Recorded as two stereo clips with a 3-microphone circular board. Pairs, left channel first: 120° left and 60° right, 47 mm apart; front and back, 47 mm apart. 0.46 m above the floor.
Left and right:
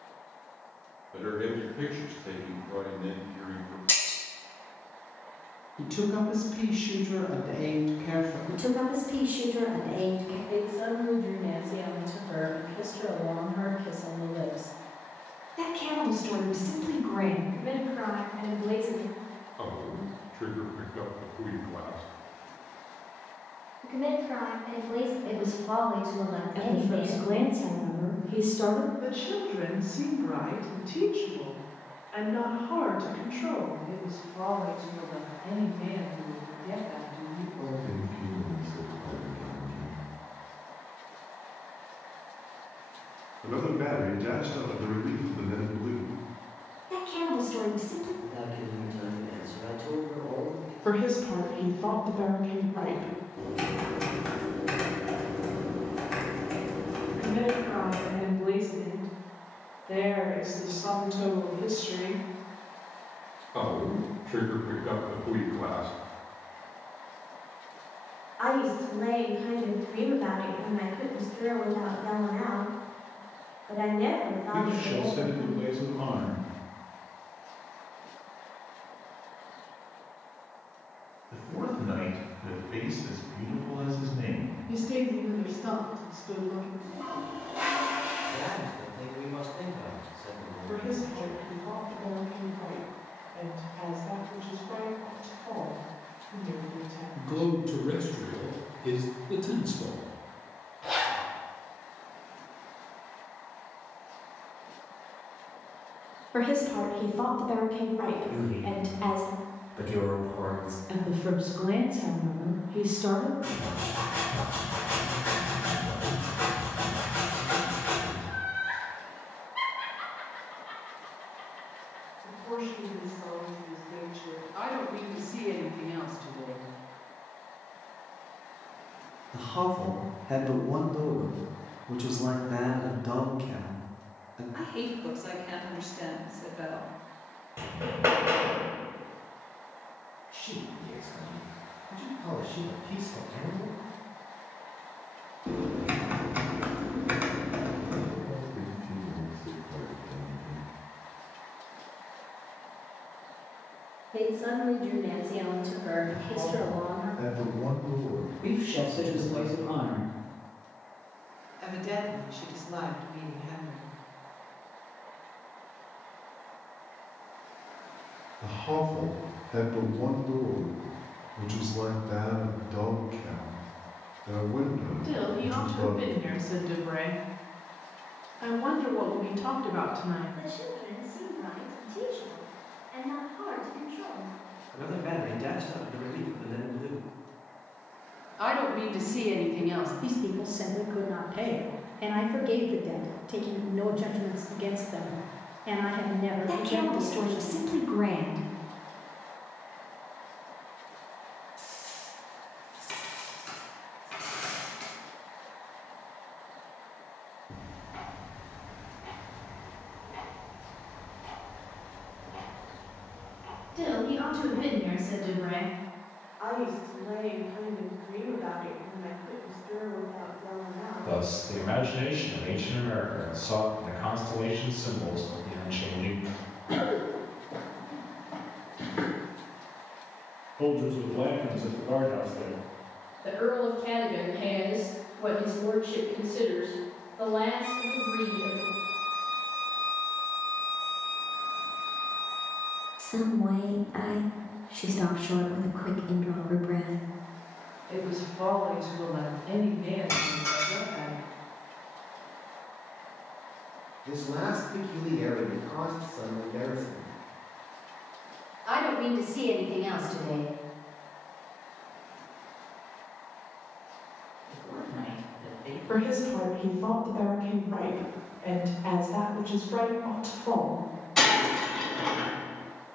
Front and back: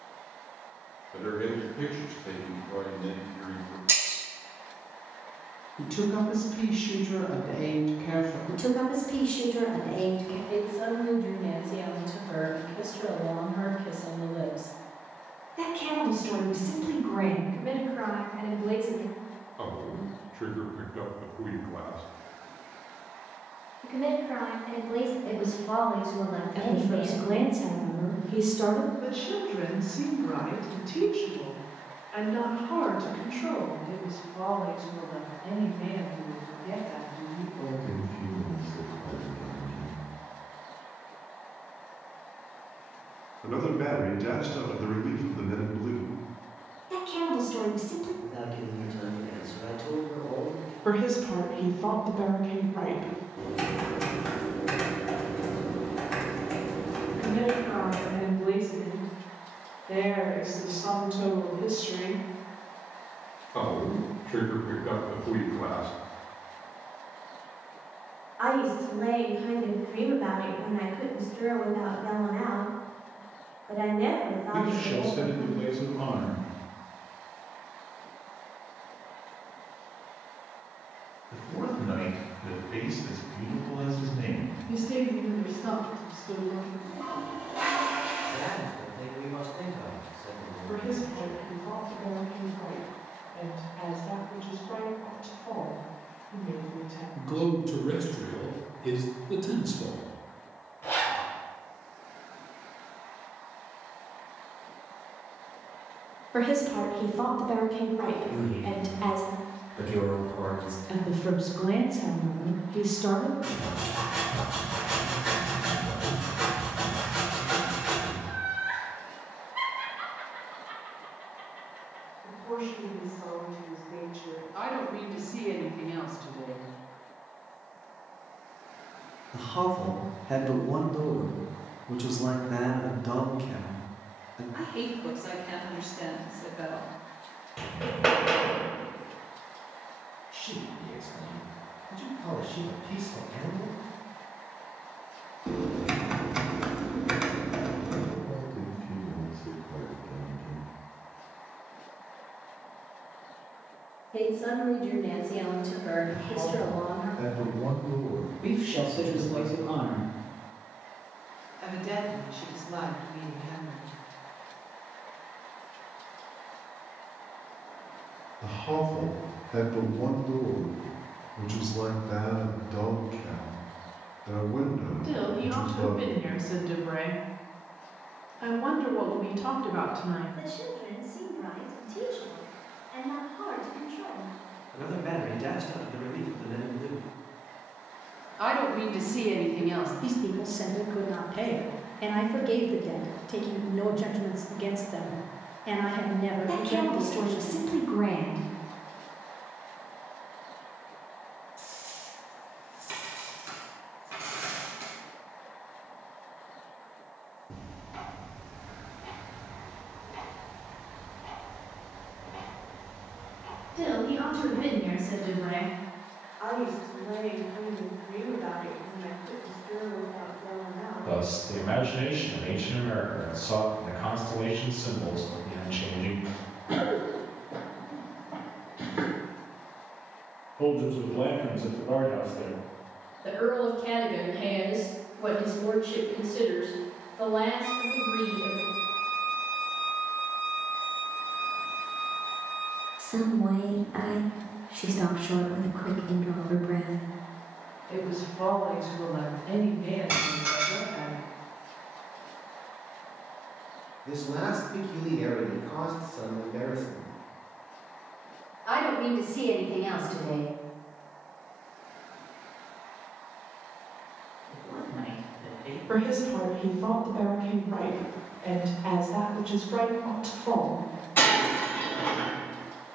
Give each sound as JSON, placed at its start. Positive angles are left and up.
{"t": 1.1, "sound": "a man speaking", "azimuth_deg": 10, "distance_m": 1.9}
{"t": 3.9, "sound": "breaking glass", "azimuth_deg": 165, "distance_m": 1.8}
{"t": 5.8, "sound": "a woman speaking", "azimuth_deg": 50, "distance_m": 0.8}
{"t": 8.5, "sound": "a woman speaking", "azimuth_deg": -40, "distance_m": 0.8}
{"t": 10.5, "sound": "a woman speaking", "azimuth_deg": 120, "distance_m": 2.0}
{"t": 15.6, "sound": "a woman speaking", "azimuth_deg": -175, "distance_m": 1.6}
{"t": 17.4, "sound": "a woman speaking", "azimuth_deg": 150, "distance_m": 1.1}
{"t": 19.6, "sound": "a man speaking", "azimuth_deg": 160, "distance_m": 0.7}
{"t": 23.8, "sound": "a woman speaking", "azimuth_deg": -105, "distance_m": 1.0}
{"t": 25.2, "sound": "a woman speaking", "azimuth_deg": -25, "distance_m": 1.4}
{"t": 26.6, "sound": "a woman speaking", "azimuth_deg": 100, "distance_m": 1.0}
{"t": 29.0, "sound": "a woman speaking", "azimuth_deg": 75, "distance_m": 1.3}
{"t": 33.9, "sound": "a woman speaking", "azimuth_deg": 160, "distance_m": 1.1}
{"t": 37.6, "sound": "a man speaking", "azimuth_deg": 15, "distance_m": 1.4}
{"t": 43.4, "sound": "a man speaking", "azimuth_deg": -85, "distance_m": 1.0}
{"t": 46.9, "sound": "a woman speaking", "azimuth_deg": 75, "distance_m": 1.3}
{"t": 48.2, "sound": "a man speaking", "azimuth_deg": -65, "distance_m": 1.3}
{"t": 50.9, "sound": "a woman speaking", "azimuth_deg": 70, "distance_m": 0.8}
{"t": 53.4, "sound": "typing on a keyboard", "azimuth_deg": 55, "distance_m": 0.9}
{"t": 57.1, "sound": "a woman speaking", "azimuth_deg": 175, "distance_m": 1.5}
{"t": 63.5, "sound": "a man speaking", "azimuth_deg": 15, "distance_m": 1.1}
{"t": 68.4, "sound": "a woman speaking", "azimuth_deg": 175, "distance_m": 1.5}
{"t": 74.5, "sound": "a man speaking", "azimuth_deg": -65, "distance_m": 0.7}
{"t": 81.3, "sound": "a man speaking", "azimuth_deg": -115, "distance_m": 1.5}
{"t": 84.7, "sound": "a woman speaking", "azimuth_deg": -150, "distance_m": 1.0}
{"t": 86.8, "sound": "a toilet flushing", "azimuth_deg": -120, "distance_m": 1.0}
{"t": 88.2, "sound": "a man speaking", "azimuth_deg": -175, "distance_m": 1.2}
{"t": 90.7, "sound": "a woman speaking", "azimuth_deg": -40, "distance_m": 1.8}
{"t": 97.2, "sound": "a man speaking", "azimuth_deg": 80, "distance_m": 0.8}
{"t": 100.8, "sound": "a zipper", "azimuth_deg": 25, "distance_m": 1.5}
{"t": 106.3, "sound": "a woman speaking", "azimuth_deg": 90, "distance_m": 0.8}
{"t": 108.3, "sound": "a man speaking", "azimuth_deg": 140, "distance_m": 1.8}
{"t": 110.9, "sound": "a woman speaking", "azimuth_deg": -75, "distance_m": 0.7}
{"t": 113.4, "sound": "sawing", "azimuth_deg": 110, "distance_m": 1.7}
{"t": 118.2, "sound": "laughter", "azimuth_deg": 170, "distance_m": 1.7}
{"t": 122.2, "sound": "a woman speaking", "azimuth_deg": 170, "distance_m": 1.7}
{"t": 124.5, "sound": "a woman speaking", "azimuth_deg": -120, "distance_m": 0.8}
{"t": 129.3, "sound": "a man speaking", "azimuth_deg": -100, "distance_m": 0.7}
{"t": 134.5, "sound": "a woman speaking", "azimuth_deg": -140, "distance_m": 1.1}
{"t": 137.6, "sound": "hammering", "azimuth_deg": -85, "distance_m": 0.7}
{"t": 140.3, "sound": "a man speaking", "azimuth_deg": 70, "distance_m": 1.6}
{"t": 145.5, "sound": "typing on a keyboard", "azimuth_deg": -105, "distance_m": 0.5}
{"t": 148.3, "sound": "a man speaking", "azimuth_deg": -60, "distance_m": 1.6}
{"t": 154.1, "sound": "a woman speaking", "azimuth_deg": -20, "distance_m": 0.9}
{"t": 156.1, "sound": "a man speaking", "azimuth_deg": 145, "distance_m": 1.9}
{"t": 158.4, "sound": "a man speaking", "azimuth_deg": 120, "distance_m": 1.5}
{"t": 161.6, "sound": "a woman speaking", "azimuth_deg": -155, "distance_m": 0.9}
{"t": 168.4, "sound": "a man speaking", "azimuth_deg": -125, "distance_m": 1.2}
{"t": 175.0, "sound": "a woman speaking", "azimuth_deg": 155, "distance_m": 0.9}
{"t": 180.4, "sound": "a woman speaking", "azimuth_deg": -90, "distance_m": 1.4}
{"t": 184.7, "sound": "a man speaking", "azimuth_deg": 80, "distance_m": 1.0}
{"t": 188.4, "sound": "a woman speaking", "azimuth_deg": -140, "distance_m": 0.7}
{"t": 190.0, "sound": "a woman speaking", "azimuth_deg": -75, "distance_m": 0.7}
{"t": 196.5, "sound": "a woman speaking", "azimuth_deg": 20, "distance_m": 0.8}
{"t": 201.6, "sound": "a dropped coin", "azimuth_deg": -175, "distance_m": 1.5}
{"t": 207.5, "sound": "ticking", "azimuth_deg": 75, "distance_m": 1.3}
{"t": 213.8, "sound": "a woman speaking", "azimuth_deg": 170, "distance_m": 1.8}
{"t": 216.4, "sound": "a woman speaking", "azimuth_deg": 75, "distance_m": 1.4}
{"t": 221.1, "sound": "a man speaking", "azimuth_deg": 50, "distance_m": 1.6}
{"t": 226.2, "sound": "running footsteps", "azimuth_deg": 130, "distance_m": 1.8}
{"t": 230.6, "sound": "a man speaking", "azimuth_deg": 10, "distance_m": 1.7}
{"t": 233.2, "sound": "a woman speaking", "azimuth_deg": 75, "distance_m": 1.7}
{"t": 237.6, "sound": "a violin", "azimuth_deg": 35, "distance_m": 1.7}
{"t": 243.0, "sound": "a woman speaking", "azimuth_deg": 165, "distance_m": 0.8}
{"t": 247.9, "sound": "a woman speaking", "azimuth_deg": 10, "distance_m": 1.4}
{"t": 250.1, "sound": "dishes clattering", "azimuth_deg": 135, "distance_m": 1.9}
{"t": 254.1, "sound": "a man speaking", "azimuth_deg": -105, "distance_m": 1.3}
{"t": 258.6, "sound": "a woman speaking", "azimuth_deg": 5, "distance_m": 1.1}
{"t": 264.5, "sound": "a man speaking", "azimuth_deg": 155, "distance_m": 1.8}
{"t": 265.9, "sound": "a woman speaking", "azimuth_deg": 120, "distance_m": 1.9}
{"t": 271.2, "sound": "breaking glass", "azimuth_deg": 35, "distance_m": 0.8}